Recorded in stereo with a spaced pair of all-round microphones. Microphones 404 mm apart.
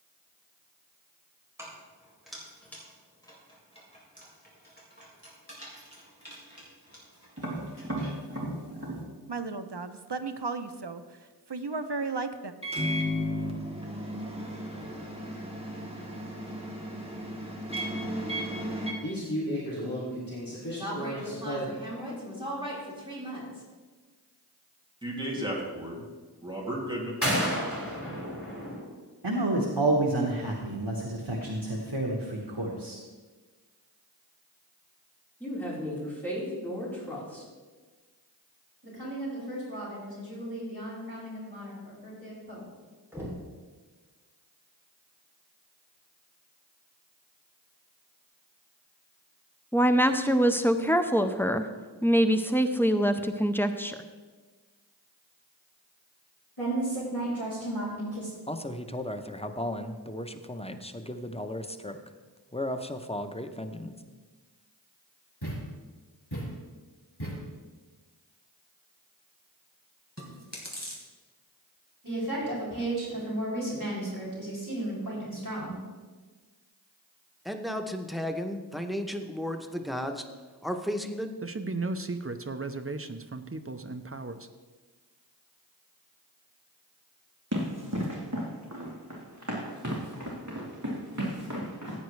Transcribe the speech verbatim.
My little doves, let me call you so, for you are very like them. These few acres alone contain sufficient water to supply them. Hemorrhoids was all right for three months. A few days afterward, Robert Goodman. Emma is always unhappy unless his affections have fairly free course. You have neither faith nor trust. The coming of the first Robin was a jubilee beyond the crowning of the monarch or birthday of Pope. Why Master was so careful of her may be safely left to conjecture. Then the sick knight dressed him up and kissed. Also he told Arthur how Balin, the worshipful knight, shall give the dolor a stroke, whereof shall fall great vengeance. The effect of a page of the more recent manuscript is exceedingly quaint and strong. And now, Tintaggon, thine ancient lords, the gods, are facing a... There should be no secrets or reservations from peoples and powers.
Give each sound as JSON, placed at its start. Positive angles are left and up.
{"t": 1.6, "sound": "keys jangling", "side_deg": -5, "distance_m": 3.5}
{"t": 7.4, "sound": "tapping", "side_deg": -35, "distance_m": 2.5}
{"t": 9.3, "sound": "a woman speaking", "side_deg": -80, "distance_m": 0.7}
{"t": 12.6, "sound": "a microwave", "side_deg": -15, "distance_m": 1.7}
{"t": 19.0, "sound": "a man speaking", "side_deg": 55, "distance_m": 2.5}
{"t": 20.7, "sound": "a woman speaking", "side_deg": -15, "distance_m": 4.5}
{"t": 25.0, "sound": "a man speaking", "side_deg": -10, "distance_m": 2.5}
{"t": 27.2, "sound": "a gunshot", "side_deg": 75, "distance_m": 4.5}
{"t": 29.2, "sound": "a man speaking", "side_deg": -80, "distance_m": 1.2}
{"t": 35.4, "sound": "a woman speaking", "side_deg": 5, "distance_m": 4.0}
{"t": 38.8, "sound": "a woman speaking", "side_deg": -30, "distance_m": 6.0}
{"t": 43.1, "sound": "knocking", "side_deg": -5, "distance_m": 3.0}
{"t": 49.7, "sound": "a woman speaking", "side_deg": 5, "distance_m": 0.5}
{"t": 56.6, "sound": "a woman speaking", "side_deg": 70, "distance_m": 3.0}
{"t": 58.5, "sound": "a man speaking", "side_deg": 15, "distance_m": 0.6}
{"t": 65.4, "sound": "a thud", "side_deg": 70, "distance_m": 3.5}
{"t": 70.2, "sound": "chewing", "side_deg": 40, "distance_m": 2.5}
{"t": 72.0, "sound": "a woman speaking", "side_deg": -50, "distance_m": 6.0}
{"t": 77.5, "sound": "a man speaking", "side_deg": 0, "distance_m": 0.7}
{"t": 81.4, "sound": "a man speaking", "side_deg": -35, "distance_m": 0.5}
{"t": 87.5, "sound": "running footsteps", "side_deg": -40, "distance_m": 2.5}